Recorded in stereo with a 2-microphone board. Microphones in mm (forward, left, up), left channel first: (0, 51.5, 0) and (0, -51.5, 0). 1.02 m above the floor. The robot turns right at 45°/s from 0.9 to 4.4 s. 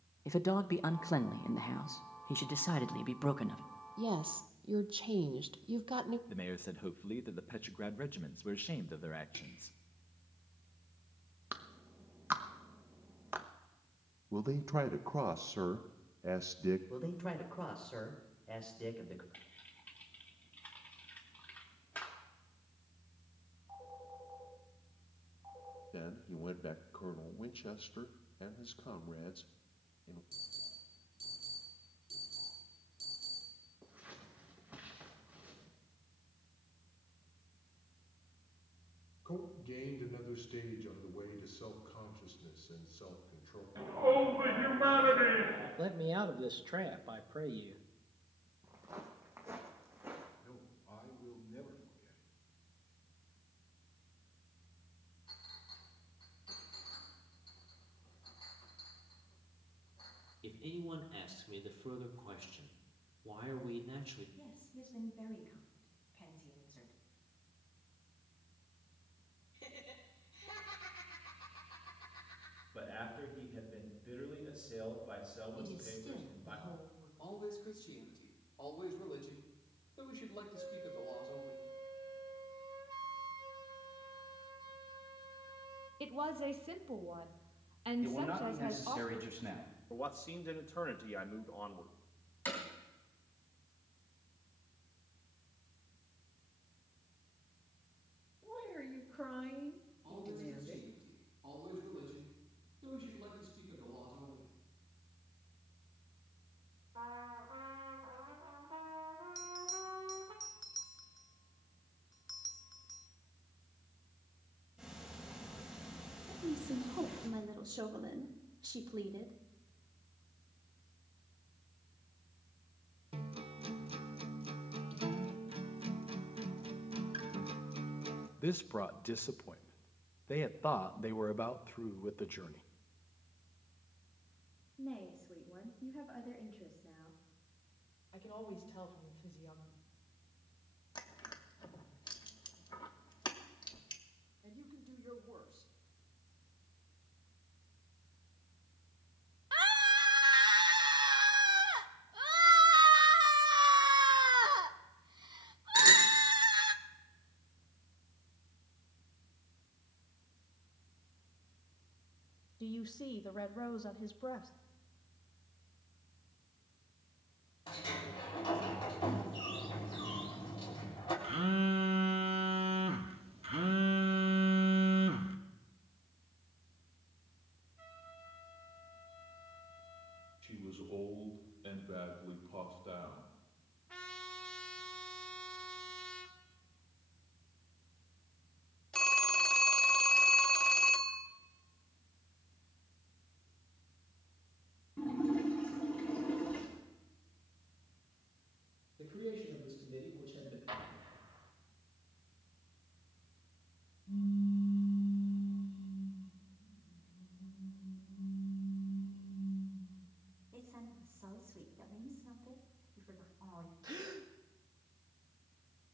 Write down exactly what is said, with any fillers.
If a dog be uncleanly in the house, he should decidedly be broken of it. Yes, you're changed. You've gotten... The mayor said hopefully that the Petrograd regiments were ashamed of their actions. Will they try to cross, sir? asked Dick. Will they try to cross, sir? asked Dick of the... Then he went back to Colonel Winchester and his comrades and... Cope gained another stage on the way to self-consciousness and self-control. Oh, the humanity! Let me out of this trap, I pray you. No, I will never forget. If anyone asks me the further question, why are we naturally... Yes, he has been very kind, Pansy answered. But after he had been bitterly assailed by Selwyn's papers... It is still the whole world. Always Christianity, always religion, though we should like to speak of the laws only. It was a simple one, and it such will not as be necessary offered... just now. For what seemed an eternity, I moved onward. Why are you crying? Always Christianity, always religion, though we should like to speak of the laws only. Give me some hope, my little Chauvelin, she pleaded. This brought disappointment. They had thought they were about through with the journey. Nay, sweet one, you have other interests now. I can always tell from your physiognomy. And you can do your worst. Do you see the red rose on his breast? She was old and badly puffed out. The creation of this committee, which had been... They said it was so sweet that when you smelt it, you forgot all...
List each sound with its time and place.
0.2 s a man speaking: 65° left, 0.6 m; by 3.6 s 170° right, 0.6 m
4.0 s a woman speaking: 50° right (ahead or behind), 0.6 m; by 6.2 s 55° right (ahead or behind), 0.6 m
6.3 s a man speaking: 20° left (ahead or behind), 0.7 m
9.3 s a camera shutter: 50° left (ahead or behind), 3.5 m
11.5 s a clap: 20° right (ahead or behind), 0.8 m
14.3 s a man speaking: 30° right (ahead or behind), 0.7 m
16.9 s a man speaking: 10° left (ahead or behind), 4 m
19.3 s typing on a keyboard: 20° left (ahead or behind), 2.5 m
23.7 s a phone ringing: 45° right (ahead or behind), 5.5 m
25.9 s a man speaking: 65° left (ahead or behind), 0.9 m
30.3 s an alarm: 75° right (ahead or behind), 10 m
33.8 s scissors: 20° right (ahead or behind), 6 m
39.2 s a man speaking: 70° left (ahead or behind), 3.5 m
43.8 s a shout: 50° right (ahead or behind), 6 m
45.8 s a man speaking: 45° right (ahead or behind), 1.1 m
48.6 s footsteps: 35° right (ahead or behind), 2.5 m; by 50.3 s 25° right (ahead or behind), 4.5 m
50.4 s a man speaking: 25° left (ahead or behind), 4.5 m
55.3 s a clink: 60° left (ahead or behind), 6 m
60.4 s a man speaking: 75° right (ahead or behind), 2.5 m
64.4 s a woman speaking: 15° left (ahead or behind), 6.5 m
69.5 s laughter: 55° left (ahead or behind), 7 m
72.7 s a man speaking: 10° right (ahead or behind), 8 m
75.6 s a woman speaking: 65° right (ahead or behind), 4.5 m
77.2 s a man speaking: 50° left (ahead or behind), 5 m
80.5 s a flute: 45° right (ahead or behind), 1.0 m
86.0 s a woman speaking: 65° right (ahead or behind), 1.3 m
88.0 s a man speaking: 25° right (ahead or behind), 6 m
89.9 s a man speaking: 25° left (ahead or behind), 1.3 m
92.5 s hammering: 20° left (ahead or behind), 5.5 m
98.4 s a woman speaking: centre (ahead or behind), 2.5 m
100.0 s a man speaking: 70° right (ahead or behind), 8 m
107.0 s a trumpet: 65° right (ahead or behind), 3 m
109.3 s a bell: 40° left (ahead or behind), 0.5 m
114.8 s ticking: 5° right (ahead or behind), 6.5 m
116.3 s a woman speaking: 45° right (ahead or behind), 2 m
123.1 s a guitar: 70° right (ahead or behind), 0.7 m
128.4 s a man speaking: 20° left (ahead or behind), 0.7 m
134.8 s a woman speaking: 10° left (ahead or behind), 1.9 m
138.1 s a woman speaking: 70° left (ahead or behind), 3.5 m
140.9 s crushing: 45° left (ahead or behind), 1.2 m
144.4 s a woman speaking: 65° right (ahead or behind), 2 m
149.5 s a scream: 45° right (ahead or behind), 0.8 m
155.7 s a bicycle bell: 45° right (ahead or behind), 3 m
162.6 s a woman speaking: 40° left (ahead or behind), 1.0 m
167.7 s a sliding door: 60° left (ahead or behind), 3 m
171.2 s a phone buzzing: 75° right (ahead or behind), 0.9 m
177.8 s a trumpet: 20° right (ahead or behind), 10 m
180.4 s a man speaking: 80° right, 4 m
183.9 s a trumpet: 10° left (ahead or behind), 3 m
188.9 s a phone ringing: 10° left (ahead or behind), 1.3 m
195.0 s a splash: 15° left (ahead or behind), 4 m
199.0 s a man speaking: 70° right (ahead or behind), 6 m
200.7 s an explosion: 60° right (ahead or behind), 2 m
204.1 s a pop: 80° left, 3 m
210.5 s a woman speaking: 25° right (ahead or behind), 5 m
213.8 s a gasp: 40° right (ahead or behind), 1.4 m